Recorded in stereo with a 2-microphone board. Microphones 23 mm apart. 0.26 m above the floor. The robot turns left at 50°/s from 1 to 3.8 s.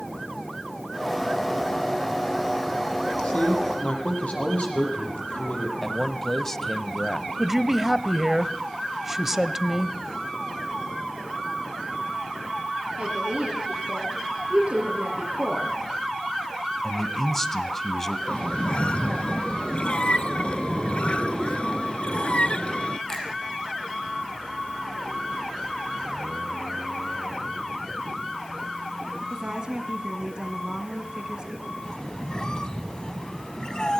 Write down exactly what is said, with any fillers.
See, my book is always lurking with the familiar. At one place came Grap. Would you be happy here? She said to me. I believe, she said, you two have met before. On the instant he was open. His eyes ran eagerly down the long row of figures before him.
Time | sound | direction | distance
3.2 | a man speaking | 45° left (ahead or behind) | 6.5 m
5.8 | a man speaking | 20° left (ahead or behind) | 1.0 m
7.4 | a man speaking | 15° right (ahead or behind) | 0.9 m
13.0 | a woman speaking | 60° right (ahead or behind) | 5.5 m
16.8 | a man speaking | 20° left (ahead or behind) | 1.8 m
18.3 | a squeak | 50° left (ahead or behind) | 0.7 m
23.1 | a finger snap | 25° left (ahead or behind) | 6 m
29.3 | a woman speaking | 35° right (ahead or behind) | 2.0 m
31.8 | a squeak | 35° left (ahead or behind) | 1.4 m